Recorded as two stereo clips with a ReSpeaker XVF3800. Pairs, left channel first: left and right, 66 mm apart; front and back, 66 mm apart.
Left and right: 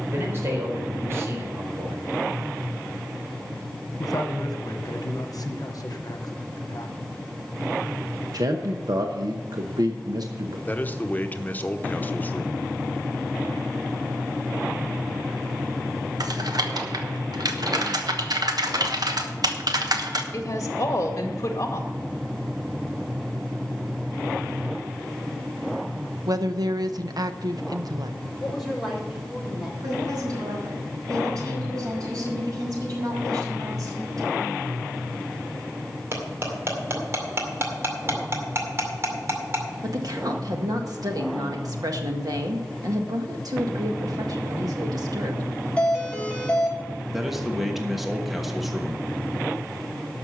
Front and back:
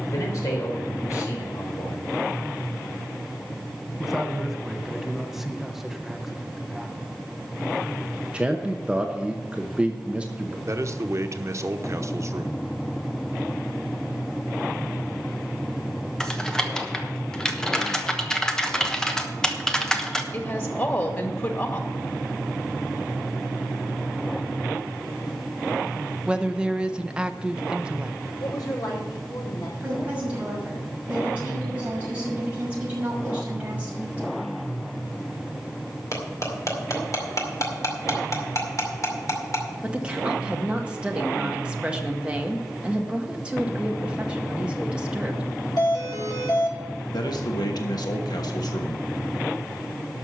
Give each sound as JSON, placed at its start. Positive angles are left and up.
{"t": 0.1, "sound": "a man speaking", "azimuth_deg": -40, "distance_m": 4.0}
{"t": 4.0, "sound": "a man speaking", "azimuth_deg": 95, "distance_m": 1.2}
{"t": 8.3, "sound": "a man speaking", "azimuth_deg": -105, "distance_m": 0.9}
{"t": 10.7, "sound": "a man speaking", "azimuth_deg": 150, "distance_m": 0.9}
{"t": 16.2, "sound": "typing on a keyboard", "azimuth_deg": -80, "distance_m": 1.1}
{"t": 20.3, "sound": "a woman speaking", "azimuth_deg": 50, "distance_m": 2.0}
{"t": 26.3, "sound": "a woman speaking", "azimuth_deg": -105, "distance_m": 0.7}
{"t": 28.4, "sound": "a woman speaking", "azimuth_deg": 0, "distance_m": 6.0}
{"t": 29.8, "sound": "a woman speaking", "azimuth_deg": -110, "distance_m": 6.0}
{"t": 36.1, "sound": "cutlery clinking", "azimuth_deg": -40, "distance_m": 2.5}
{"t": 39.8, "sound": "a woman speaking", "azimuth_deg": -105, "distance_m": 1.7}
{"t": 45.8, "sound": "a doorbell", "azimuth_deg": 15, "distance_m": 1.8}
{"t": 47.1, "sound": "a man speaking", "azimuth_deg": 0, "distance_m": 1.2}